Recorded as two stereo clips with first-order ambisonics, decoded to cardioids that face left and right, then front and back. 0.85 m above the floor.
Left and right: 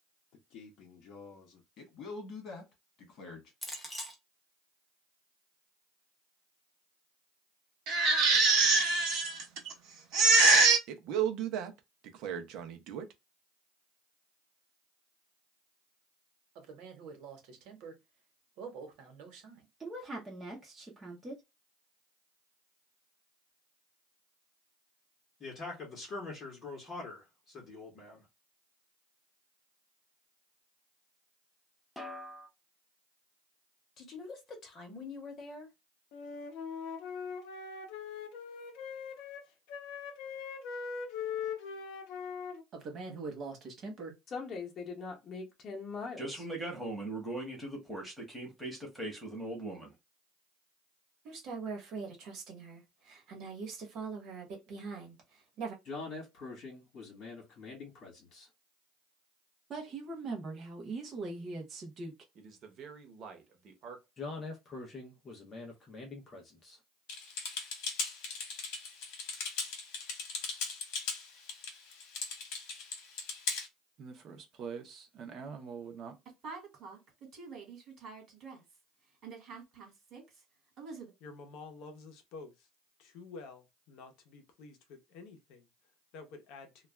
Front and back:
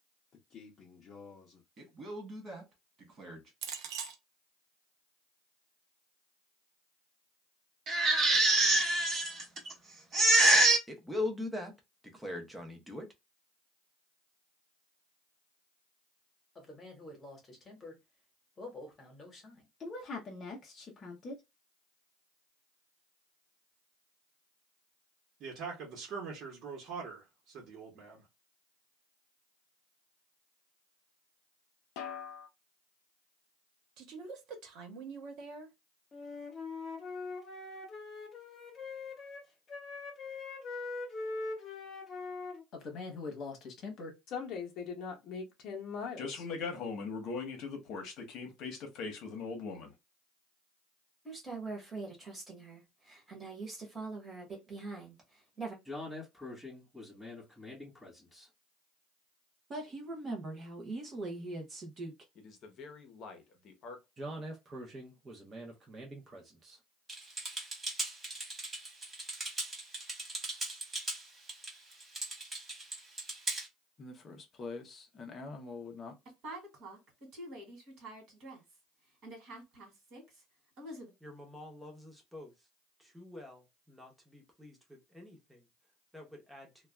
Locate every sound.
0.3 s a man speaking: 60° left, 0.6 m
1.8 s a man speaking: 125° left, 1.6 m
3.6 s a clink: 175° left, 0.6 m
7.9 s a baby crying: 120° right, 1.0 m
10.9 s a man speaking: 95° right, 0.6 m
16.6 s a man speaking: 70° right, 1.1 m
19.8 s a woman speaking: 25° right, 0.6 m
25.4 s a man speaking: 145° left, 1.0 m
32.0 s a snare drum: 5° left, 0.6 m
34.0 s a woman speaking: 150° left, 1.0 m
36.1 s a flute: 70° left, 0.6 m
42.7 s a man speaking: 45° right, 1.0 m
44.3 s a woman speaking: 35° left, 0.7 m
46.2 s a man speaking: 5° right, 0.9 m
51.2 s a woman speaking: 105° right, 1.2 m
55.9 s a man speaking: 95° left, 1.2 m
59.7 s a woman speaking: 135° right, 0.5 m
62.4 s a man speaking: 45° right, 0.8 m
64.2 s a man speaking: 125° left, 0.6 m
67.1 s typing on a keyboard: 105° left, 1.0 m
74.0 s a man speaking: 55° right, 0.6 m
76.2 s a woman speaking: 140° right, 1.5 m
81.2 s a woman speaking: 95° left, 0.7 m